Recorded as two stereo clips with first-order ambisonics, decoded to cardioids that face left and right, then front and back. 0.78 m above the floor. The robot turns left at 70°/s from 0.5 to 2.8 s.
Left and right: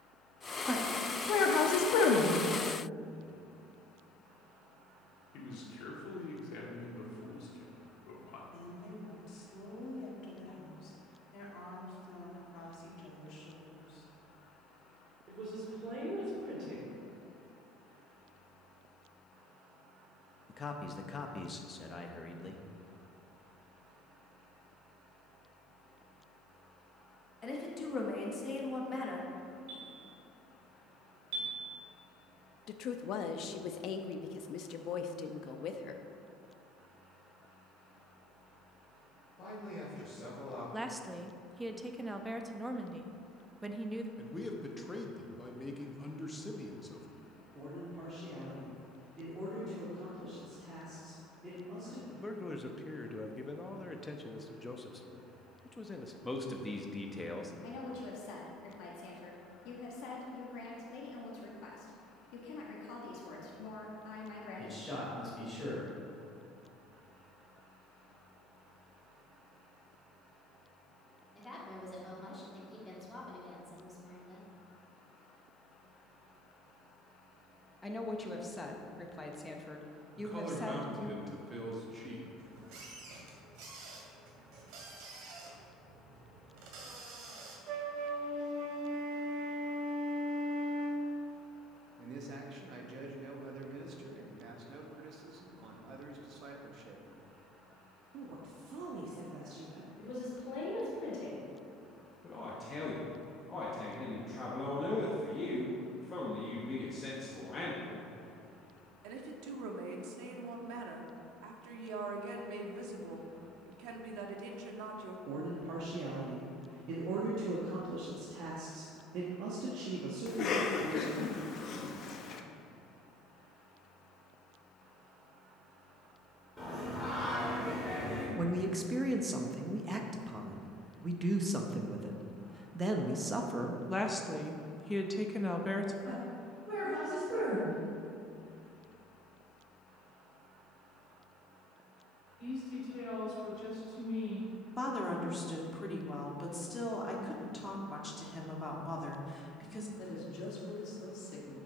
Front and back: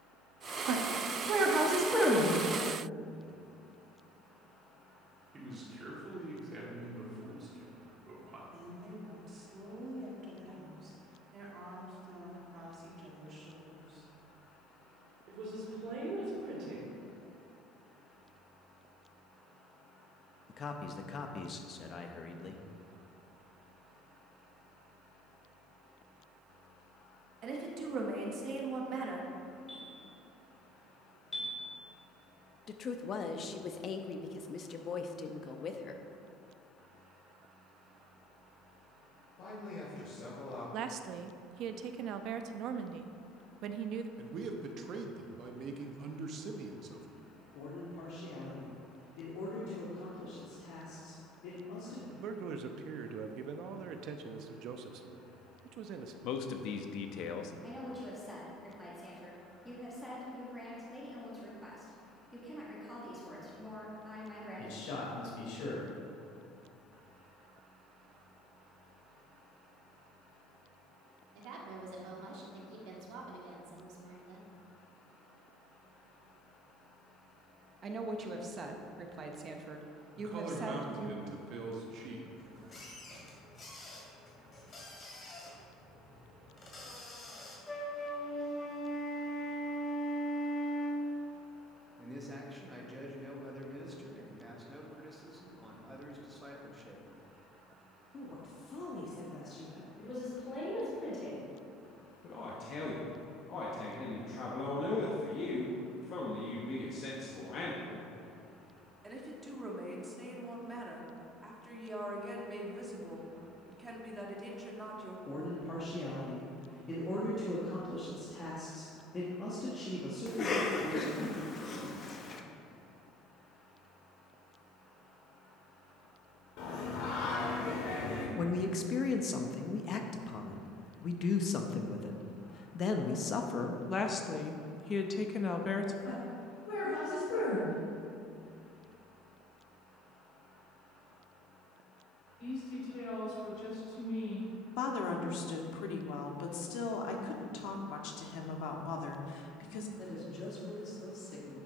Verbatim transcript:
What? Whereabouts is Bruno? He was carefully examining the foolskin of Pot. And they walked slowly up to the house, their arms thrown across each other's shoulders. It was as plain as printing. The copies, the copies, said I hurriedly. And if it do remain, say in what manner? The truth was, she was angry because Mister Boyce didn't go with her. Finally, after several hours... Lastly, he had taken Albert to Normandy, when he knew... And we have betrayed them by making under-Scythians of them. Ordered partiality. In order to accomplish its tasks, it must have... The burglars appear to have given all their attention to Mister Joseph's, which was innocent. Most of these details... I know what you have said, replied Sanford. You have said you grant Lady Emily's request. You cannot recall these words, nor I my granny. His shot must be sure. If Abner was at home, I should think he'd been swapping against him this morning. I know what you have said, replied Sanford. You have said... Color mounted into Phil's cheek. In order to accomplish its tasks, it must achieve a certain reputation. When we experience something, we act upon it. We do something with it. Then we suffer. Lastly, he had taken Albert. Whereabouts is Bruno? These details were just to me. Father understood pretty well, but still I couldn't talk much to him about Mother, because that is just what is so sickening.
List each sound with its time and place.
0.7 s a woman speaking: straight behind, 1.0 m; by 2.4 s 55° left, 1.0 m
5.3 s a man speaking: 115° left, 2 m
8.5 s a woman speaking: 125° left, 2 m
15.3 s a woman speaking: 140° right, 1.9 m
20.5 s a man speaking: 35° left, 0.6 m
27.4 s a woman speaking: 155° left, 1.2 m
29.7 s a bell: 80° right, 3 m
32.7 s a woman speaking: 55° left, 0.6 m
39.4 s a man speaking: 30° left, 3 m
40.7 s a woman speaking: 170° right, 0.5 m
44.2 s a man speaking: 170° left, 0.7 m
47.5 s a man speaking: 15° right, 1.7 m
52.1 s a man speaking: 170° left, 0.6 m
56.2 s a man speaking: 10° left, 0.8 m
57.6 s a woman speaking: 90° left, 1.4 m
64.6 s a man speaking: 10° left, 2.5 m
71.3 s a woman speaking: straight behind, 1.4 m
77.8 s a woman speaking: 170° left, 0.7 m
80.2 s a man speaking: 160° right, 1.4 m
82.4 s a squeak: 70° right, 2 m
87.7 s a flute: 80° right, 1.6 m
92.0 s a man speaking: 100° right, 1.2 m
98.1 s a woman speaking: 60° right, 1.1 m
100.0 s a woman speaking: 65° left, 2.5 m
102.2 s a man speaking: 30° left, 1.1 m
109.0 s a woman speaking: 100° right, 1.2 m
115.3 s a man speaking: 70° right, 1.1 m
120.3 s a cough: 55° left, 0.8 m
126.6 s singing: straight ahead, 2 m
128.4 s a man speaking: 25° right, 0.7 m
133.9 s a woman speaking: 10° left, 0.6 m
136.0 s a woman speaking: 20° right, 3 m
142.4 s a woman speaking: 40° left, 3.5 m
144.8 s a woman speaking: 5° left, 1.3 m
150.0 s a woman speaking: 55° left, 1.9 m